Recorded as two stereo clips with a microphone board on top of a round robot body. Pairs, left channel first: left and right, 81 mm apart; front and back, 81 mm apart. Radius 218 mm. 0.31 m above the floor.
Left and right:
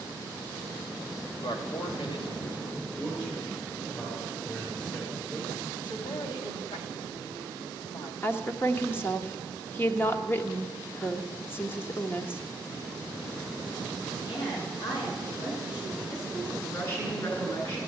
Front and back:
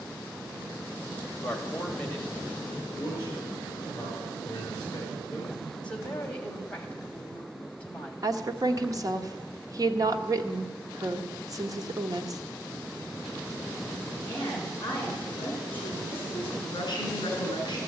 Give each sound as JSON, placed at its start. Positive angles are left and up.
{"t": 1.4, "sound": "a man speaking", "azimuth_deg": 75, "distance_m": 2.5}
{"t": 3.0, "sound": "a man speaking", "azimuth_deg": 55, "distance_m": 7.0}
{"t": 5.8, "sound": "a woman speaking", "azimuth_deg": 75, "distance_m": 3.0}
{"t": 8.2, "sound": "a woman speaking", "azimuth_deg": 150, "distance_m": 1.6}
{"t": 14.2, "sound": "a woman speaking", "azimuth_deg": 70, "distance_m": 6.5}
{"t": 16.6, "sound": "a woman speaking", "azimuth_deg": 40, "distance_m": 7.0}